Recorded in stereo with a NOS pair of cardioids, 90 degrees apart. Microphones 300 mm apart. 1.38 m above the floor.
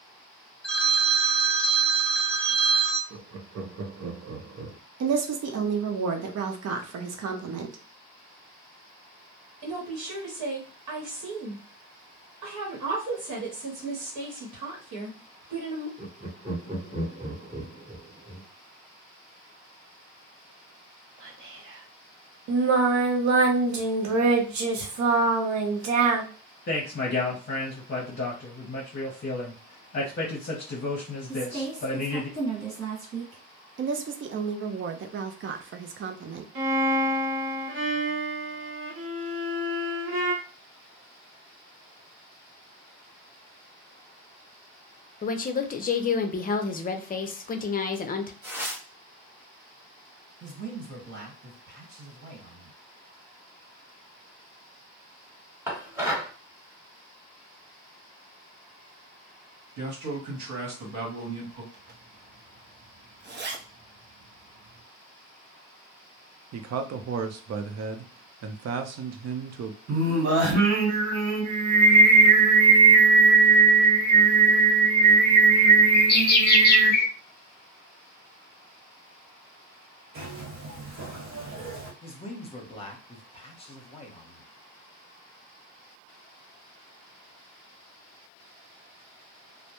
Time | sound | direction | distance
0.6 | a phone ringing | 5° left | 0.8 m
3.1 | laughter | 55° right | 0.7 m
5.0 | a woman speaking | 55° right | 0.7 m
9.6 | a woman speaking | 65° right | 1.0 m
16.0 | laughter | 20° right | 1.0 m
21.2 | whispering | 45° right | 1.2 m
22.5 | singing | 65° right | 0.7 m
26.7 | a man speaking | 35° left | 0.8 m
31.3 | a woman speaking | 45° right | 1.5 m
33.8 | a woman speaking | 40° right | 0.5 m
36.5 | a violin | 45° right | 0.9 m
45.2 | a woman speaking | 30° left | 0.5 m
48.4 | tearing paper | 5° right | 0.7 m
50.4 | a man speaking | 45° right | 1.4 m
55.7 | dishes clattering | 10° right | 1.2 m
59.8 | a man speaking | 65° right | 1.1 m
61.7 | a zipper | 35° right | 0.7 m
66.5 | a man speaking | 55° right | 0.6 m
69.9 | singing | 55° right | 1.3 m
75.9 | a bird | 35° left | 0.5 m
80.2 | a zipper | 45° right | 1.3 m
82.0 | a man speaking | 20° left | 0.9 m